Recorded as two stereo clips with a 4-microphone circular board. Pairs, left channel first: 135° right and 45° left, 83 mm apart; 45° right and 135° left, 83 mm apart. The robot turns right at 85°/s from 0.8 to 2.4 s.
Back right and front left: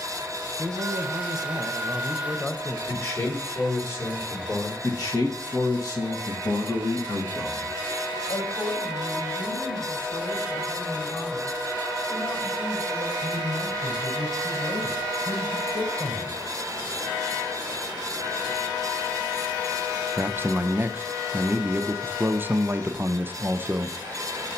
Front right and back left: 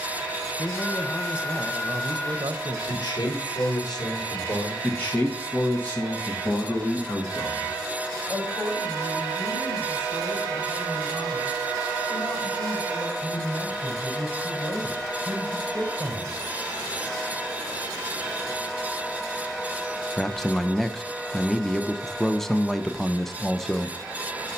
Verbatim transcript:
Wieso haben es that? Warum wird das denn? It shaped for itself a body. It shaped for itself a bodily outline. Perhaps in my next, I may be able to throw some light upon this also.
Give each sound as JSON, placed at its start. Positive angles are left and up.
{"t": 0.6, "sound": "a man speaking", "azimuth_deg": 10, "distance_m": 0.8}
{"t": 2.9, "sound": "a man speaking", "azimuth_deg": -75, "distance_m": 3.0}
{"t": 4.8, "sound": "a man speaking", "azimuth_deg": -110, "distance_m": 1.4}
{"t": 8.3, "sound": "a woman speaking", "azimuth_deg": -135, "distance_m": 4.5}
{"t": 13.2, "sound": "a man speaking", "azimuth_deg": -155, "distance_m": 4.5}
{"t": 20.2, "sound": "a man speaking", "azimuth_deg": 35, "distance_m": 0.5}